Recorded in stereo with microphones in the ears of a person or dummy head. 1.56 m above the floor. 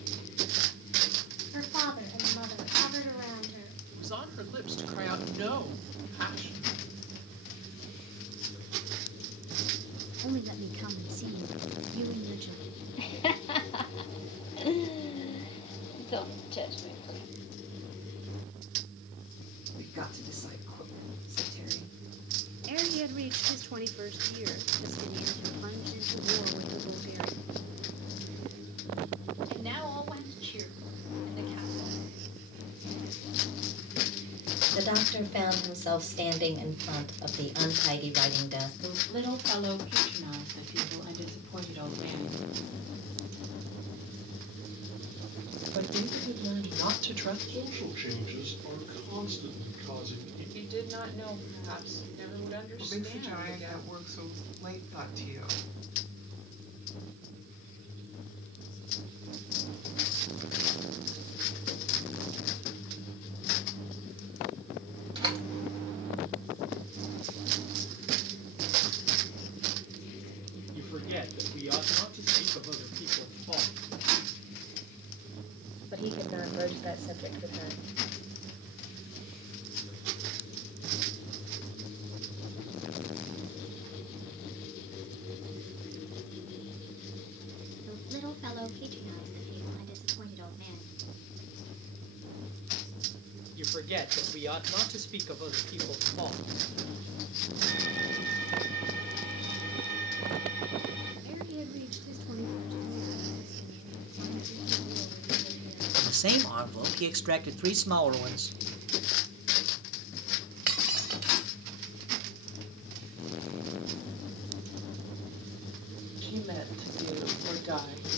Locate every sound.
1.5 s a woman speaking: 80° right, 1.3 m
3.9 s a woman speaking: 75° right (ahead or behind), 1.5 m
10.2 s a woman speaking: 80° right, 0.6 m
13.0 s laughter: 30° left (ahead or behind), 0.8 m
19.8 s a woman speaking: 20° right (ahead or behind), 4 m
22.7 s a woman speaking: 45° right (ahead or behind), 0.6 m
29.5 s a woman speaking: 30° right (ahead or behind), 3.5 m
34.7 s a woman speaking: 45° right (ahead or behind), 3 m
38.8 s a woman speaking: 25° right (ahead or behind), 3.5 m
45.7 s a woman speaking: 70° right (ahead or behind), 1.7 m
47.5 s a man speaking: 35° right (ahead or behind), 2.5 m
50.5 s a woman speaking: 35° right (ahead or behind), 3.5 m
52.8 s a woman speaking: 45° right (ahead or behind), 3.5 m
65.2 s a door slam: 25° right (ahead or behind), 1.9 m
70.7 s a woman speaking: 15° right (ahead or behind), 2.5 m
75.9 s a woman speaking: 30° right (ahead or behind), 2.5 m
87.9 s a woman speaking: 50° right (ahead or behind), 3 m
93.6 s a woman speaking: 55° right (ahead or behind), 1.3 m
97.7 s a violin: 20° right (ahead or behind), 3.5 m
101.2 s a woman speaking: 75° right (ahead or behind), 1.0 m
106.0 s a man speaking: 75° right (ahead or behind), 0.8 m
110.7 s breaking glass: 45° right (ahead or behind), 1.8 m
116.2 s a woman speaking: 30° right (ahead or behind), 3 m